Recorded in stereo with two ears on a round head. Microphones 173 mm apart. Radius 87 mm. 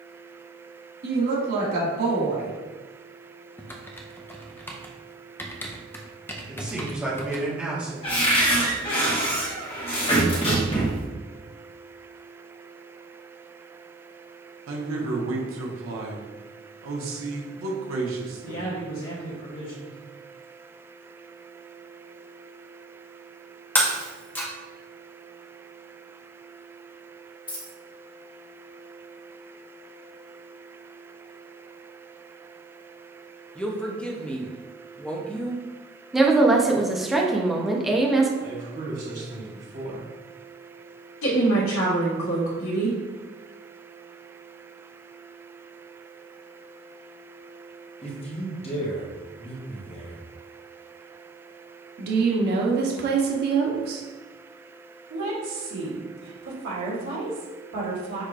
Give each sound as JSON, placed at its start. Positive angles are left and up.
{"t": 1.0, "sound": "a woman speaking", "side_deg": -55, "distance_m": 1.8}
{"t": 3.6, "sound": "typing on a keyboard", "side_deg": 10, "distance_m": 0.5}
{"t": 6.5, "sound": "a man speaking", "side_deg": -5, "distance_m": 1.1}
{"t": 8.0, "sound": "a cupboard door", "side_deg": 30, "distance_m": 1.3}
{"t": 14.7, "sound": "a man speaking", "side_deg": -75, "distance_m": 1.1}
{"t": 18.4, "sound": "a man speaking", "side_deg": 65, "distance_m": 1.0}
{"t": 23.8, "sound": "breaking glass", "side_deg": 10, "distance_m": 0.8}
{"t": 27.5, "sound": "a dropped coin", "side_deg": 25, "distance_m": 1.1}
{"t": 33.5, "sound": "a woman speaking", "side_deg": 5, "distance_m": 0.6}
{"t": 36.1, "sound": "a woman speaking", "side_deg": 0, "distance_m": 0.6}
{"t": 38.4, "sound": "a man speaking", "side_deg": -40, "distance_m": 1.7}
{"t": 41.2, "sound": "a woman speaking", "side_deg": 80, "distance_m": 1.3}
{"t": 48.0, "sound": "a man speaking", "side_deg": 30, "distance_m": 1.2}
{"t": 52.0, "sound": "a woman speaking", "side_deg": -55, "distance_m": 0.9}
{"t": 55.1, "sound": "a woman speaking", "side_deg": -80, "distance_m": 2.0}